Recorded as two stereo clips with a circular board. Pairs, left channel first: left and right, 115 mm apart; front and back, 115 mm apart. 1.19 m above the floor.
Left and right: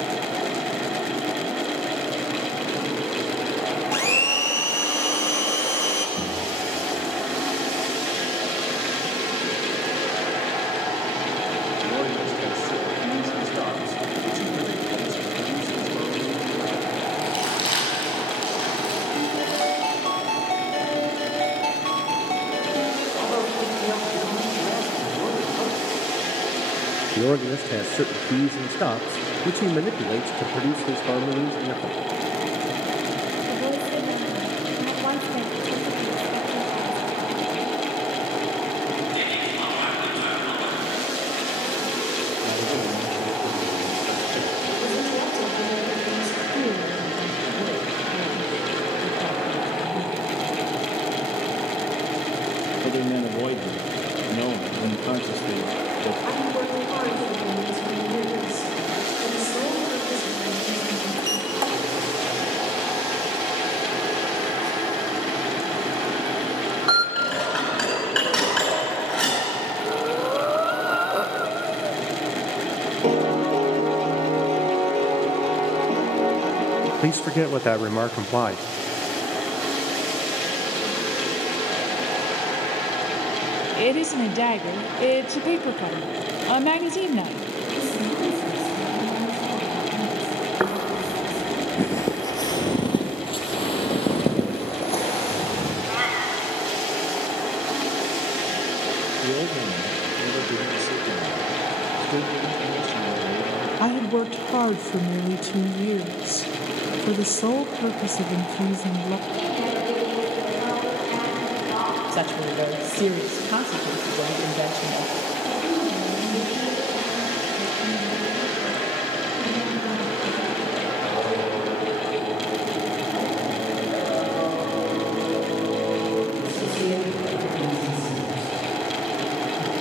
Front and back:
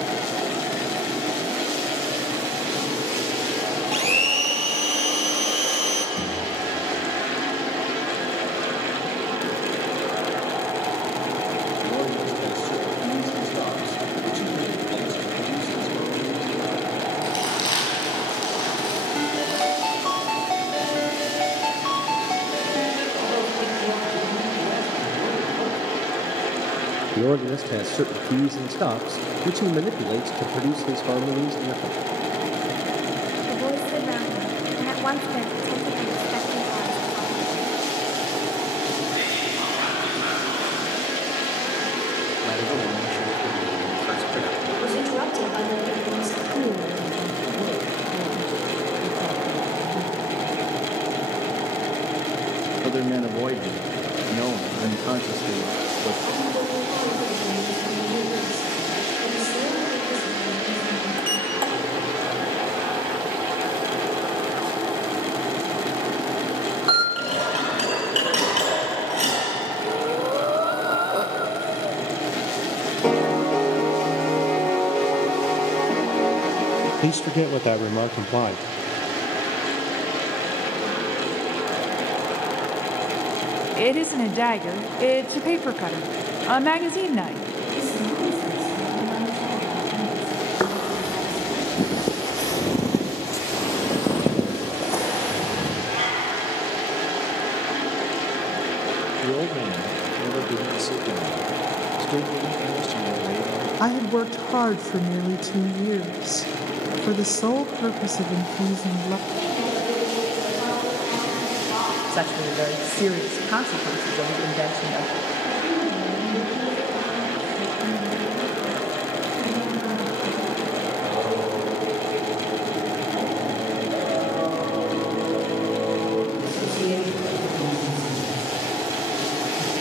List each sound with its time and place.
3.9 s a blender: 160° left, 2 m
6.2 s a thud: 150° left, 4.5 m
11.8 s a man speaking: 25° right, 3 m
17.2 s crumpling: 50° left, 7 m
19.1 s a ringtone: 100° right, 1.7 m
23.2 s a man speaking: 160° left, 3.5 m
27.2 s a man speaking: 150° left, 0.7 m
33.5 s a woman speaking: 70° right, 2 m
39.1 s whispering: 125° left, 7 m
42.4 s a man speaking: 90° right, 2.5 m
44.7 s a woman speaking: 90° left, 4.5 m
46.5 s a woman speaking: 135° right, 1.5 m
52.8 s a man speaking: 115° left, 1.2 m
56.2 s a woman speaking: 155° left, 4 m
61.2 s a sliding door: 140° right, 1.3 m
67.2 s dishes clattering: 175° left, 8.5 m
69.8 s breathing: 160° right, 1.1 m
73.0 s a piano: 80° right, 4 m
77.0 s a man speaking: 20° left, 0.6 m
83.8 s a woman speaking: 75° left, 0.7 m
87.7 s a woman speaking: 95° left, 6.5 m
90.6 s footsteps: 30° right, 1.4 m; by 95.8 s 70° left, 4 m
95.9 s a cat meowing: 165° right, 3 m
99.2 s a man speaking: 90° right, 1.0 m
103.8 s a woman speaking: 60° left, 0.6 m
109.3 s a woman speaking: 60° left, 9 m
112.1 s a woman speaking: 110° right, 1.0 m
115.5 s a woman speaking: 100° left, 9.5 m
120.9 s singing: 140° left, 4 m
126.3 s a man speaking: 55° left, 9.5 m